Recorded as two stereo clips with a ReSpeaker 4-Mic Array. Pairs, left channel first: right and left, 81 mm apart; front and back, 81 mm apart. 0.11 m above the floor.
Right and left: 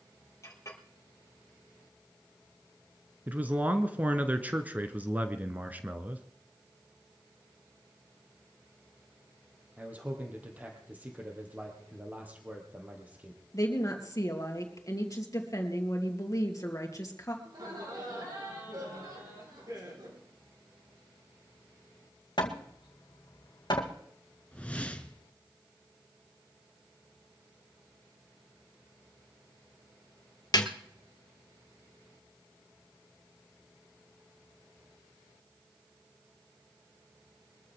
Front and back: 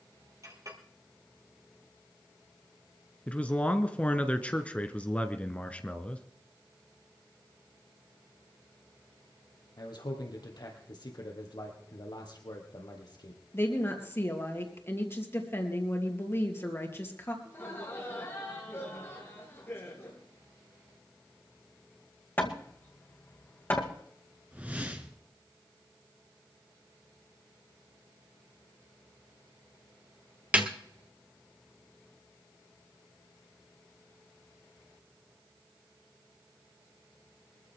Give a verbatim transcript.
It was long before another church rate was levied in Marshmallows. I was hoping to detect the secret of his life in the last words that might escape. They do not see alike, and each is defending what he believes a righteous cause.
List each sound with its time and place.
0.4 s a clink: 135° right, 2.5 m
3.3 s a man speaking: 50° left, 1.2 m
9.8 s a man speaking: 20° left, 3 m
13.5 s a woman speaking: 55° right, 2.5 m
17.4 s laughter: 60° left, 4 m
22.4 s hammering: 65° right, 2 m
24.5 s a whoosh: 135° right, 1.5 m
30.5 s a snare drum: 110° right, 1.5 m